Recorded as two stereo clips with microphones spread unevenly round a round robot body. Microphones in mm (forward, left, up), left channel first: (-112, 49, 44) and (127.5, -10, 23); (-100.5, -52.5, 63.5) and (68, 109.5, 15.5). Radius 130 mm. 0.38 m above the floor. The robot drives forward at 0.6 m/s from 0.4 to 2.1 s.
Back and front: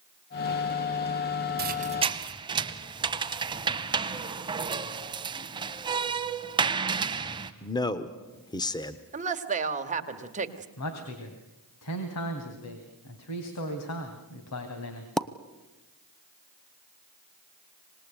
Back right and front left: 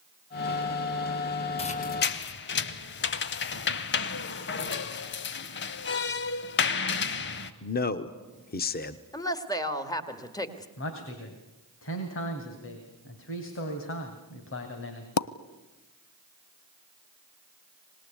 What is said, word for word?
No, he said. Unless they all happen to take this. Much bigger. Ten times as big, and three stories high, replied Olenin.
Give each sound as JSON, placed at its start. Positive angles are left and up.
{"t": 1.6, "sound": "a squeak", "azimuth_deg": -65, "distance_m": 0.9}
{"t": 7.6, "sound": "a man speaking", "azimuth_deg": -130, "distance_m": 0.9}
{"t": 9.1, "sound": "a woman speaking", "azimuth_deg": -55, "distance_m": 1.8}
{"t": 10.8, "sound": "a man speaking", "azimuth_deg": -170, "distance_m": 3.0}
{"t": 15.2, "sound": "a pop", "azimuth_deg": -105, "distance_m": 0.7}